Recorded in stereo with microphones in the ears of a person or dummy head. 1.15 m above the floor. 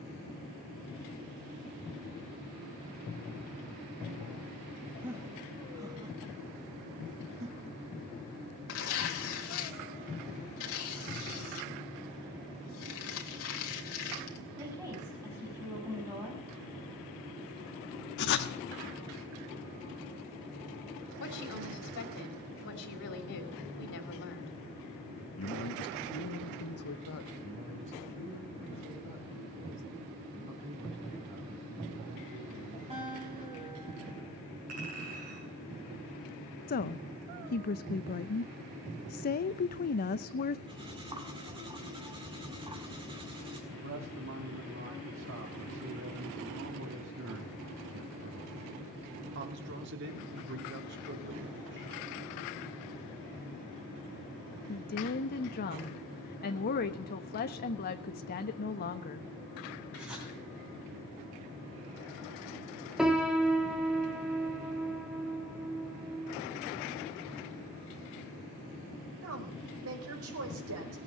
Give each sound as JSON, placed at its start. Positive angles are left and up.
{"t": 5.0, "sound": "laughter", "side_deg": -10, "distance_m": 1.9}
{"t": 8.7, "sound": "tearing paper", "side_deg": 75, "distance_m": 2.5}
{"t": 14.6, "sound": "a woman speaking", "side_deg": -15, "distance_m": 6.5}
{"t": 18.2, "sound": "writing", "side_deg": 55, "distance_m": 1.1}
{"t": 21.2, "sound": "a woman speaking", "side_deg": 65, "distance_m": 3.0}
{"t": 25.4, "sound": "a man speaking", "side_deg": 75, "distance_m": 1.3}
{"t": 27.4, "sound": "a man speaking", "side_deg": -35, "distance_m": 8.0}
{"t": 32.9, "sound": "a guitar", "side_deg": -25, "distance_m": 9.0}
{"t": 34.7, "sound": "a clink", "side_deg": -45, "distance_m": 7.0}
{"t": 36.7, "sound": "a woman speaking", "side_deg": 45, "distance_m": 0.6}
{"t": 40.7, "sound": "cutlery clinking", "side_deg": -25, "distance_m": 2.0}
{"t": 43.7, "sound": "a man speaking", "side_deg": -70, "distance_m": 3.0}
{"t": 49.4, "sound": "a man speaking", "side_deg": -60, "distance_m": 3.0}
{"t": 54.7, "sound": "a woman speaking", "side_deg": 45, "distance_m": 1.3}
{"t": 60.0, "sound": "writing", "side_deg": -5, "distance_m": 3.0}
{"t": 63.0, "sound": "a piano", "side_deg": -5, "distance_m": 1.5}
{"t": 69.2, "sound": "a woman speaking", "side_deg": -80, "distance_m": 4.5}